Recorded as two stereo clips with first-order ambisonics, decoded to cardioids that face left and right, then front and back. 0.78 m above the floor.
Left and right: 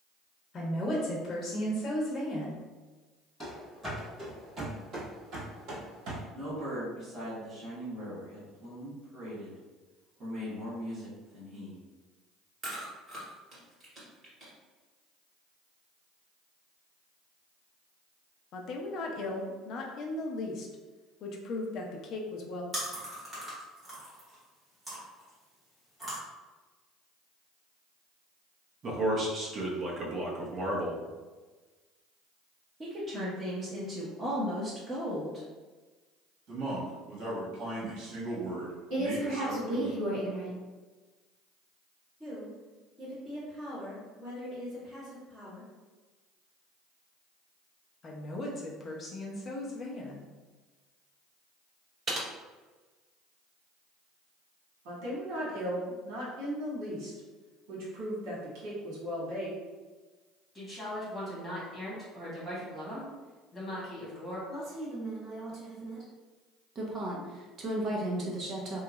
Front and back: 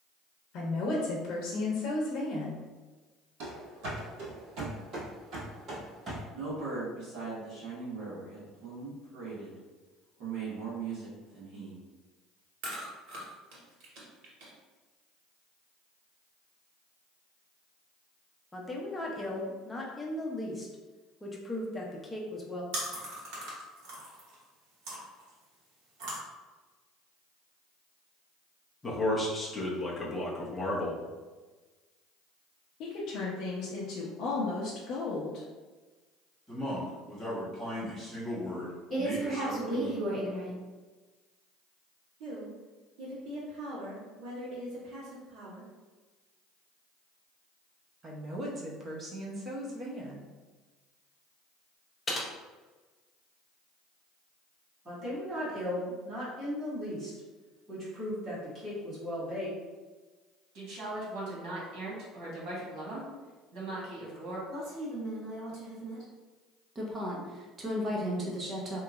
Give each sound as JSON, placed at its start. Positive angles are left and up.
{"t": 0.5, "sound": "a woman speaking", "azimuth_deg": 25, "distance_m": 0.7}
{"t": 3.4, "sound": "running footsteps", "azimuth_deg": 180, "distance_m": 1.7}
{"t": 6.3, "sound": "a man speaking", "azimuth_deg": -160, "distance_m": 1.4}
{"t": 12.6, "sound": "chewing", "azimuth_deg": -160, "distance_m": 1.8}
{"t": 18.5, "sound": "a woman speaking", "azimuth_deg": 75, "distance_m": 0.5}
{"t": 22.7, "sound": "chewing", "azimuth_deg": -170, "distance_m": 1.3}
{"t": 28.8, "sound": "a man speaking", "azimuth_deg": -70, "distance_m": 0.7}
{"t": 32.8, "sound": "a woman speaking", "azimuth_deg": -20, "distance_m": 0.6}
{"t": 36.5, "sound": "a man speaking", "azimuth_deg": -100, "distance_m": 1.6}
{"t": 38.9, "sound": "a woman speaking", "azimuth_deg": -105, "distance_m": 1.7}
{"t": 42.2, "sound": "a woman speaking", "azimuth_deg": 180, "distance_m": 1.7}
{"t": 48.0, "sound": "a woman speaking", "azimuth_deg": 140, "distance_m": 0.6}
{"t": 52.1, "sound": "typing on a keyboard", "azimuth_deg": -60, "distance_m": 0.6}
{"t": 54.9, "sound": "a woman speaking", "azimuth_deg": -105, "distance_m": 1.6}
{"t": 60.5, "sound": "a woman speaking", "azimuth_deg": 175, "distance_m": 1.6}
{"t": 64.5, "sound": "a woman speaking", "azimuth_deg": -140, "distance_m": 1.8}
{"t": 66.8, "sound": "a woman speaking", "azimuth_deg": -125, "distance_m": 0.6}